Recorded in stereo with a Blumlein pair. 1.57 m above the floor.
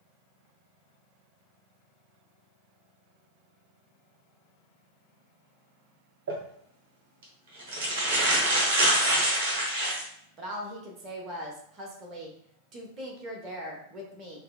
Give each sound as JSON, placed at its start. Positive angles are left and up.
{"t": 6.3, "sound": "crumpling", "azimuth_deg": -50, "distance_m": 1.2}
{"t": 10.4, "sound": "a woman speaking", "azimuth_deg": -30, "distance_m": 1.0}